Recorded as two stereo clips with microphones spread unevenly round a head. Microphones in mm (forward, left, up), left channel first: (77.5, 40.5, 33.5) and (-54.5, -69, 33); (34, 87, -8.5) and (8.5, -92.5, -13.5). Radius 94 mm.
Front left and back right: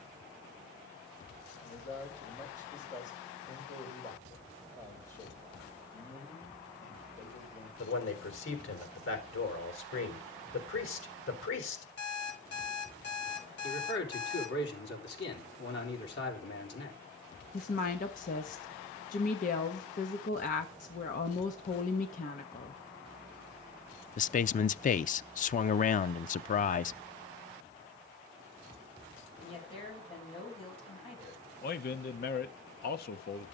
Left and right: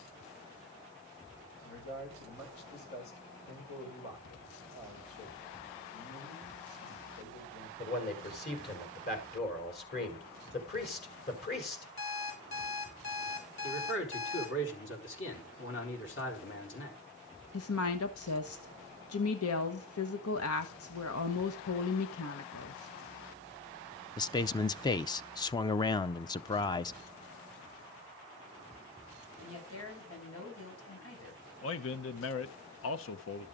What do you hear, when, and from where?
1.6 s a man speaking: 90° left, 5.5 m
7.8 s a man speaking: 45° left, 4 m
12.0 s an alarm clock: 65° left, 4.5 m
13.6 s a man speaking: 65° left, 4.5 m
17.5 s a woman speaking: 85° left, 1.0 m
24.2 s a man speaking: 20° left, 0.5 m
29.4 s a woman speaking: 100° left, 7 m
31.6 s a man speaking: 75° left, 0.9 m